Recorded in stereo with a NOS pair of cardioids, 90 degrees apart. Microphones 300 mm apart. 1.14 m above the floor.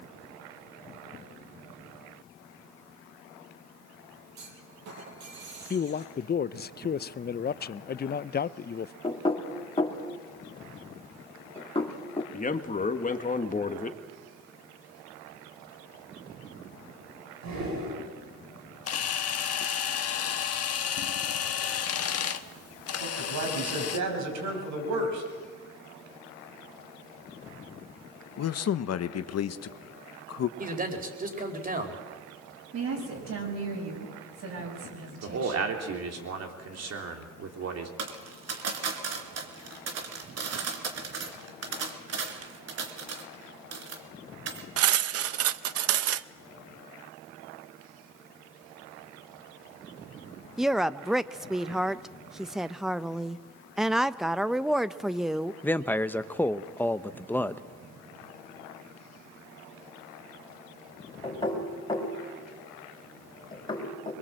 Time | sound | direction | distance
4.4 | a clunk | 65° right | 5.5 m
5.7 | a man speaking | 35° left | 0.6 m
9.0 | knocking | 20° left | 3 m
12.3 | a man speaking | 25° left | 1.7 m
17.4 | breathing | 65° right | 10 m
18.9 | a camera shutter | 55° left | 1.3 m
23.0 | a man speaking | 70° right | 6 m
28.4 | a man speaking | 60° left | 1.1 m
30.6 | a man speaking | 30° right | 4.5 m
32.7 | a woman speaking | 60° right | 7 m
35.2 | a man speaking | 55° right | 3.5 m
38.0 | a dropped coin | 60° right | 3 m
44.8 | cutlery clinking | 55° right | 0.6 m
50.6 | a woman speaking | straight ahead | 0.7 m
55.6 | a man speaking | 5° left | 0.9 m
61.2 | knocking | 15° left | 4.5 m